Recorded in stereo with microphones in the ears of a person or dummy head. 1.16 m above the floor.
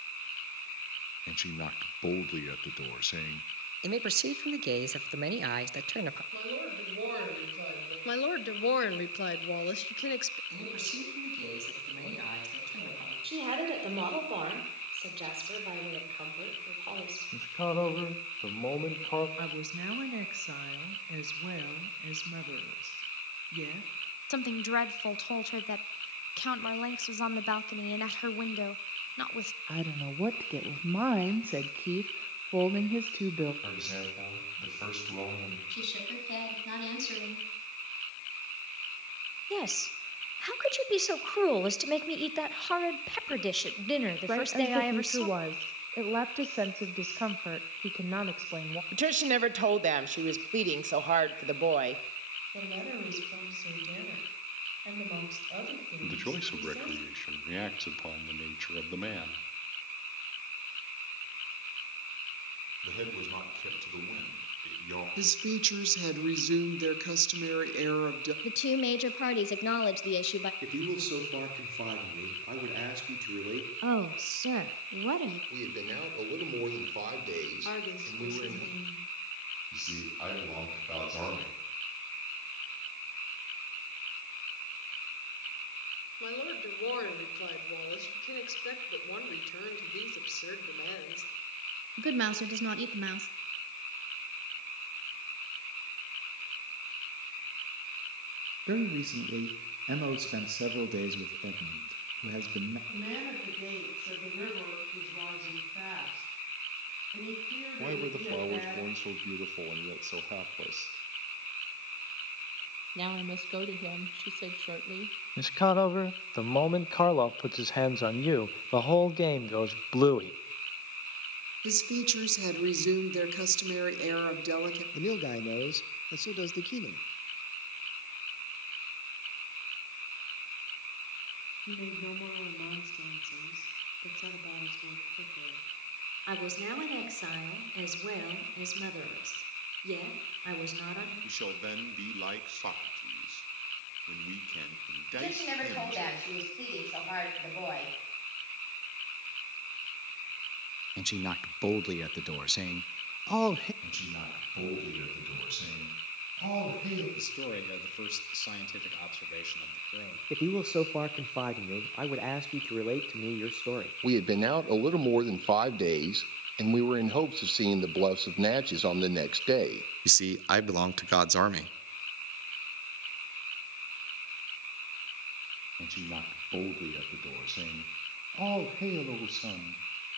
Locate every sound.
1.3 s a man speaking: 40° left (ahead or behind), 0.8 m
3.8 s a man speaking: 50° right (ahead or behind), 0.9 m
6.3 s a woman speaking: 65° right (ahead or behind), 6.5 m
8.1 s a woman speaking: 55° left (ahead or behind), 1.1 m
10.5 s a man speaking: 75° right (ahead or behind), 7.5 m
13.2 s a woman speaking: 30° right (ahead or behind), 5 m
17.3 s a man speaking: 15° left (ahead or behind), 1.3 m
19.4 s a woman speaking: 55° right (ahead or behind), 1.9 m
24.3 s a woman speaking: 90° left, 0.8 m
29.7 s a woman speaking: 10° right (ahead or behind), 0.9 m
33.6 s a man speaking: 5° right (ahead or behind), 7 m
35.7 s a woman speaking: 65° left (ahead or behind), 8.5 m
39.5 s a woman speaking: centre (ahead or behind), 1.3 m
44.3 s a woman speaking: 15° right (ahead or behind), 1.0 m
48.9 s a woman speaking: 40° right (ahead or behind), 1.0 m
52.5 s a woman speaking: 40° right (ahead or behind), 6 m
56.0 s a man speaking: centre (ahead or behind), 1.7 m
62.8 s a man speaking: 85° right, 4 m
65.2 s a woman speaking: 65° right (ahead or behind), 2 m
68.4 s a woman speaking: 65° left (ahead or behind), 0.8 m
70.6 s a man speaking: 50° right (ahead or behind), 3 m
73.8 s a woman speaking: 85° right, 0.9 m
75.5 s a man speaking: 40° right (ahead or behind), 3.5 m
77.7 s a woman speaking: 65° left (ahead or behind), 3 m
79.7 s a man speaking: 5° right (ahead or behind), 8 m
86.2 s a woman speaking: 75° left (ahead or behind), 3.5 m
92.0 s a woman speaking: 60° right (ahead or behind), 1.1 m
98.7 s a man speaking: 50° right (ahead or behind), 1.8 m
102.9 s a woman speaking: 10° right (ahead or behind), 9 m
107.8 s a man speaking: 40° right (ahead or behind), 1.5 m
113.0 s a woman speaking: 30° right (ahead or behind), 1.1 m
115.4 s a man speaking: 20° left (ahead or behind), 0.6 m
121.6 s a woman speaking: 75° right (ahead or behind), 2 m
124.9 s a man speaking: 40° left (ahead or behind), 0.8 m
131.7 s a woman speaking: 80° left, 2.5 m
136.3 s a woman speaking: 65° right (ahead or behind), 3.5 m
141.2 s a man speaking: 65° right (ahead or behind), 2 m
145.1 s a woman speaking: 15° left (ahead or behind), 9.5 m
151.0 s a man speaking: centre (ahead or behind), 0.5 m
153.8 s a man speaking: 80° right, 6.5 m
157.1 s a man speaking: 45° left (ahead or behind), 2 m
160.3 s a man speaking: 5° right (ahead or behind), 0.8 m
164.0 s a man speaking: 25° right (ahead or behind), 0.6 m
170.1 s a man speaking: 70° right (ahead or behind), 0.6 m
175.8 s a man speaking: 20° right (ahead or behind), 1.5 m